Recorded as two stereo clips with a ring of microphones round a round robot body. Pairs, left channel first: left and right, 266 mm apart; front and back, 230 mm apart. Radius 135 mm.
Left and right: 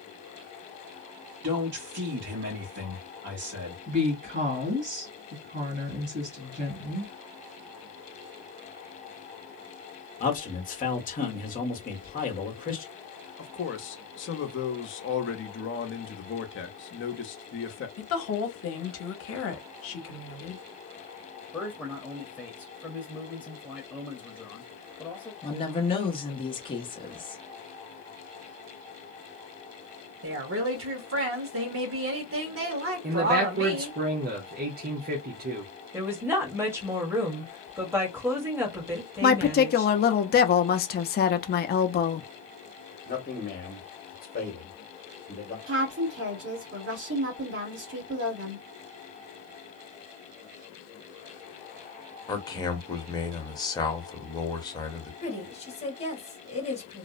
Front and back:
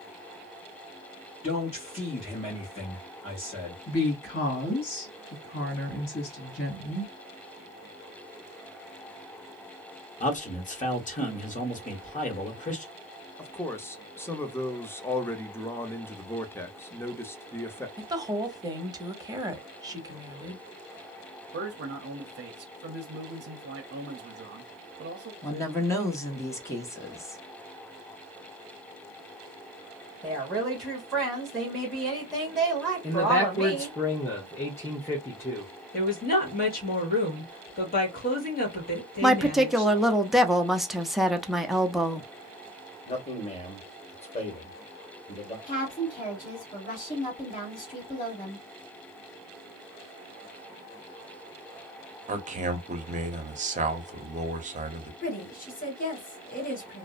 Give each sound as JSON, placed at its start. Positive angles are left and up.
{"t": 1.4, "sound": "a man speaking", "azimuth_deg": -55, "distance_m": 1.0}
{"t": 3.9, "sound": "a woman speaking", "azimuth_deg": -35, "distance_m": 1.8}
{"t": 10.2, "sound": "a man speaking", "azimuth_deg": 45, "distance_m": 1.1}
{"t": 13.4, "sound": "a man speaking", "azimuth_deg": 75, "distance_m": 0.7}
{"t": 18.0, "sound": "a woman speaking", "azimuth_deg": 110, "distance_m": 0.9}
{"t": 21.5, "sound": "a man speaking", "azimuth_deg": 175, "distance_m": 0.7}
{"t": 25.4, "sound": "a woman speaking", "azimuth_deg": 55, "distance_m": 0.9}
{"t": 30.2, "sound": "a woman speaking", "azimuth_deg": -90, "distance_m": 1.0}
{"t": 33.0, "sound": "a man speaking", "azimuth_deg": -75, "distance_m": 0.7}
{"t": 35.9, "sound": "a woman speaking", "azimuth_deg": -15, "distance_m": 1.3}
{"t": 39.2, "sound": "a woman speaking", "azimuth_deg": 90, "distance_m": 0.5}
{"t": 43.1, "sound": "a man speaking", "azimuth_deg": 50, "distance_m": 1.2}
{"t": 45.7, "sound": "a woman speaking", "azimuth_deg": -55, "distance_m": 1.4}
{"t": 52.3, "sound": "a man speaking", "azimuth_deg": 155, "distance_m": 0.8}
{"t": 55.2, "sound": "a woman speaking", "azimuth_deg": 35, "distance_m": 1.4}